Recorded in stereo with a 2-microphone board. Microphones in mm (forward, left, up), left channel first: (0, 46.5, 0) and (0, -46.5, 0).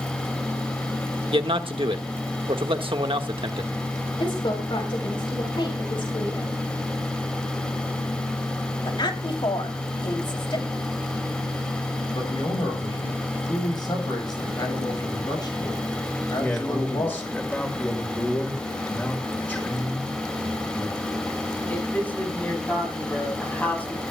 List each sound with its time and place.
1.3 s a man speaking: 80° right, 1.5 m
4.2 s a woman speaking: 65° left (ahead or behind), 4 m
8.8 s a woman speaking: 60° left (ahead or behind), 3 m
12.2 s a man speaking: 50° left (ahead or behind), 8 m
16.4 s a man speaking: 20° left (ahead or behind), 5.5 m
21.7 s a woman speaking: 15° left (ahead or behind), 7 m